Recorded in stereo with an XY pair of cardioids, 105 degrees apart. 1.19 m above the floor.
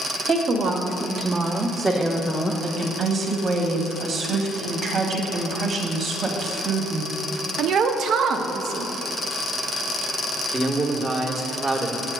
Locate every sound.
0.3 s a woman speaking: 60° right, 1.1 m; by 2.5 s 10° left, 0.8 m
2.6 s a woman speaking: 45° right, 1.1 m
7.6 s a woman speaking: 65° right, 0.8 m
10.5 s a man speaking: 30° right, 1.0 m